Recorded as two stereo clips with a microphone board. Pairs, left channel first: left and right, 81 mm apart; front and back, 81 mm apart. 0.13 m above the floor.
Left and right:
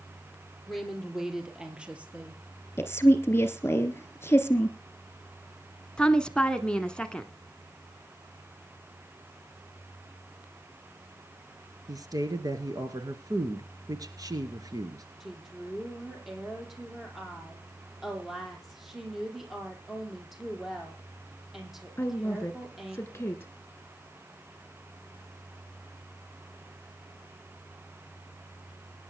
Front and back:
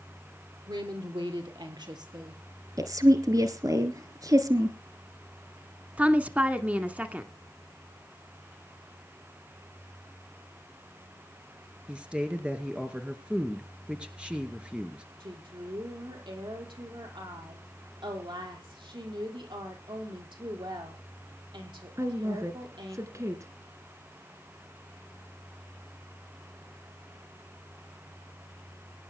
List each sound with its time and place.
0.7 s a woman speaking: 175° left, 3.5 m; by 2.4 s 155° right, 3 m
2.8 s a woman speaking: 145° left, 2.5 m
6.0 s a woman speaking: 145° left, 1.2 m
11.9 s a woman speaking: 105° right, 2 m
15.2 s a woman speaking: 175° right, 4.5 m
22.0 s a woman speaking: 145° left, 2.5 m